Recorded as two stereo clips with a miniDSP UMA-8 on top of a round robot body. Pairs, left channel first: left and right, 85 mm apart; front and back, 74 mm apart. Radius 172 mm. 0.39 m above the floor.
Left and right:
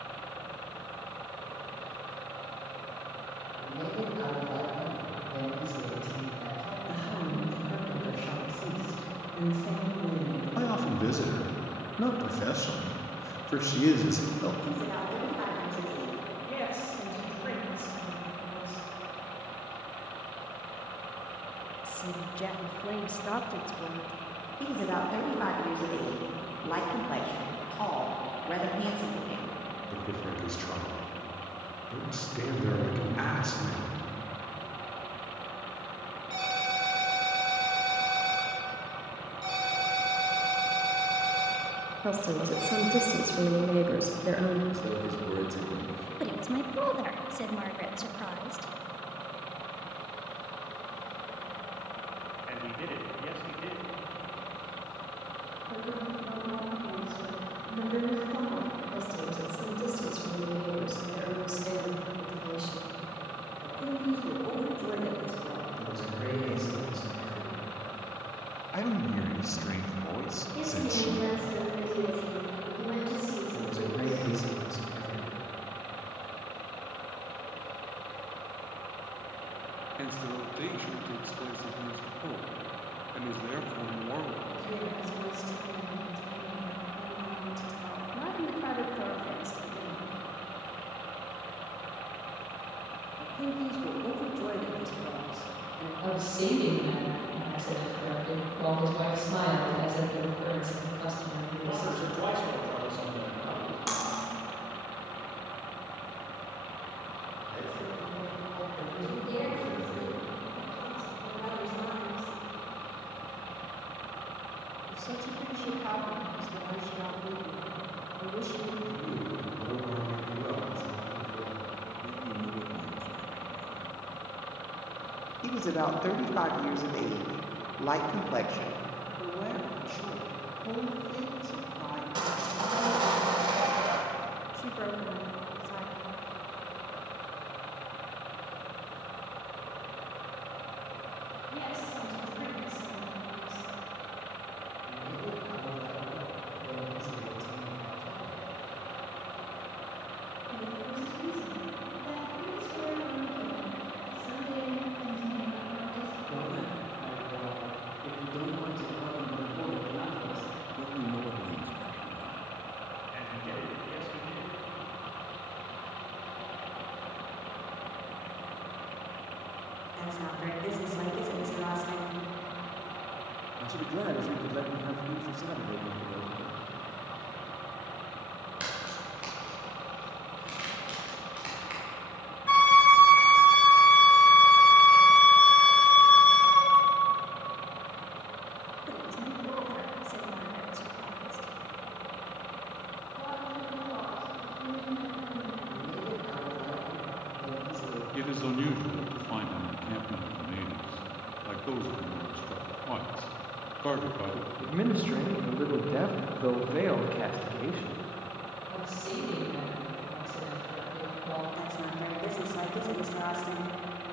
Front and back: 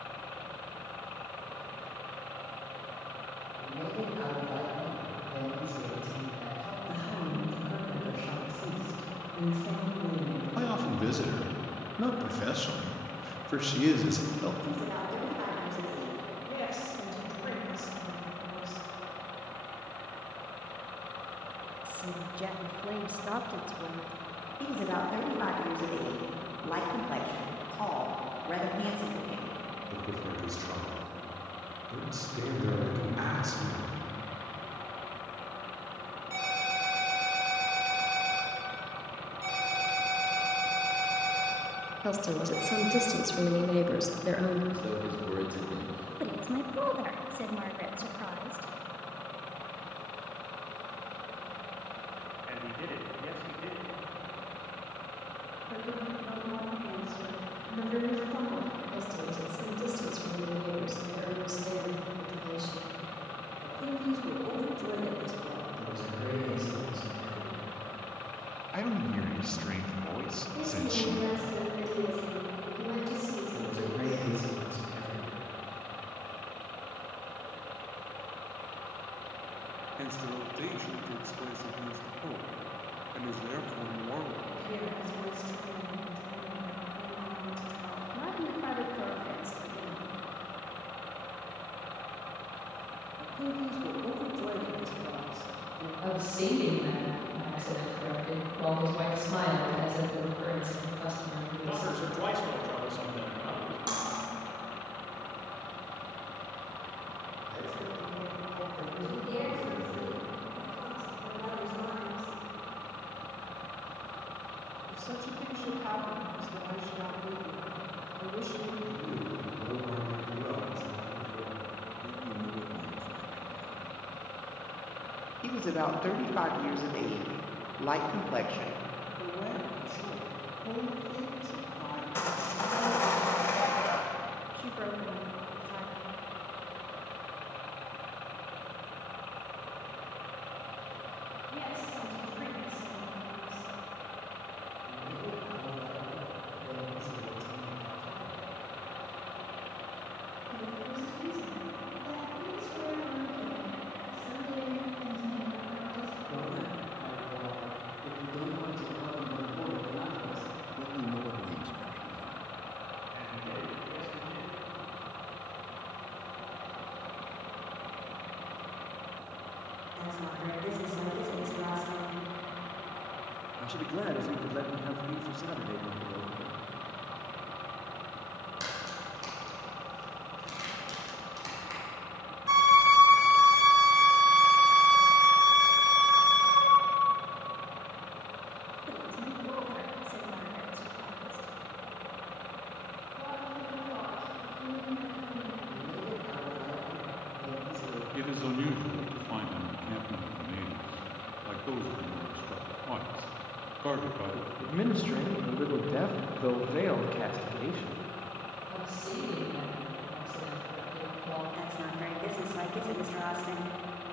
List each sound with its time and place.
3.6 s a man speaking: 120° right, 2.5 m; by 6.8 s 110° right, 3.5 m
6.9 s a woman speaking: 40° left, 1.5 m
10.6 s a man speaking: 90° left, 0.8 m
14.6 s a woman speaking: 145° right, 2 m
16.5 s a woman speaking: 25° left, 2.0 m
21.9 s a woman speaking: 145° left, 0.8 m
24.6 s a woman speaking: 35° left, 1.3 m
29.9 s a man speaking: 170° left, 1.4 m
36.3 s a ringtone: 130° right, 2.5 m
42.0 s a woman speaking: 80° right, 0.8 m
44.7 s a man speaking: 115° right, 1.2 m
46.2 s a woman speaking: 165° right, 0.8 m
52.5 s a man speaking: 150° right, 1.3 m
55.7 s a woman speaking: 85° right, 1.6 m
58.9 s a woman speaking: 170° right, 2 m
63.6 s a woman speaking: 155° right, 1.8 m
65.8 s a man speaking: 175° left, 3 m
68.7 s a man speaking: 75° left, 0.9 m
70.5 s a woman speaking: 165° right, 1.6 m
73.5 s a man speaking: 130° left, 1.7 m
80.0 s a man speaking: 145° right, 0.9 m
84.4 s a woman speaking: 70° right, 1.8 m
88.1 s a woman speaking: 45° left, 1.4 m
93.2 s a woman speaking: 175° right, 1.1 m
96.0 s a woman speaking: 105° right, 3 m
101.7 s a man speaking: 90° right, 2 m
103.9 s cutlery clinking: straight behind, 1.1 m
107.5 s a man speaking: 160° right, 2.5 m
109.0 s a woman speaking: 120° left, 2.5 m
114.9 s a woman speaking: 135° right, 1.6 m
118.8 s a man speaking: 145° right, 3 m
122.0 s a man speaking: 140° right, 1.0 m
125.4 s a woman speaking: 60° left, 1.0 m
129.2 s a woman speaking: 5° left, 1.3 m
132.2 s sawing: 60° right, 0.6 m
134.5 s a woman speaking: 125° left, 1.2 m
141.5 s a woman speaking: 60° left, 1.3 m
144.8 s a man speaking: 135° right, 3 m
150.5 s a woman speaking: 170° right, 3.5 m
156.3 s a man speaking: 15° left, 1.6 m
160.8 s a man speaking: 120° right, 0.8 m
163.1 s a man speaking: 175° left, 2.5 m
170.0 s a woman speaking: 175° left, 1.9 m
173.6 s a man speaking: 85° right, 1.1 m
178.6 s a crack: 165° right, 2 m
182.5 s a flute: 155° left, 1.3 m
188.9 s a woman speaking: 130° right, 1.4 m
193.2 s a woman speaking: 145° left, 3.5 m
195.7 s a man speaking: 135° left, 1.8 m
198.1 s a man speaking: 145° left, 0.9 m
204.6 s a man speaking: 45° right, 1.0 m
208.7 s a woman speaking: 175° right, 3 m
211.6 s a woman speaking: 110° left, 1.3 m